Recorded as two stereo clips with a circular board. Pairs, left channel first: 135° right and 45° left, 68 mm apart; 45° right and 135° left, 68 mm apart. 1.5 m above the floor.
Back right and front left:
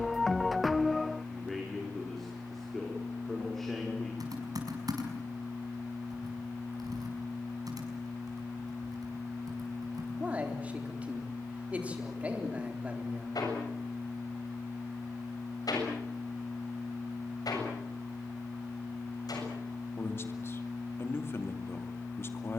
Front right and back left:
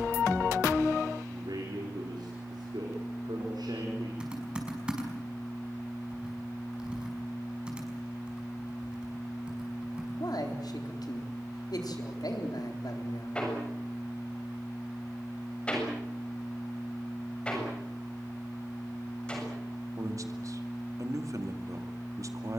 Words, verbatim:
Radiator is still thermal shanty. Guarda, Chicotinho. It's your game night, buddy. For instance, a Newfoundland dog was quiet.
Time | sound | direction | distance
1.3 | a man speaking | 140° left | 4.5 m
4.2 | typing on a keyboard | 60° left | 5.5 m
10.2 | a man speaking | 25° right | 4 m
13.3 | hammering | 120° right | 7 m
20.0 | a man speaking | 175° left | 2.5 m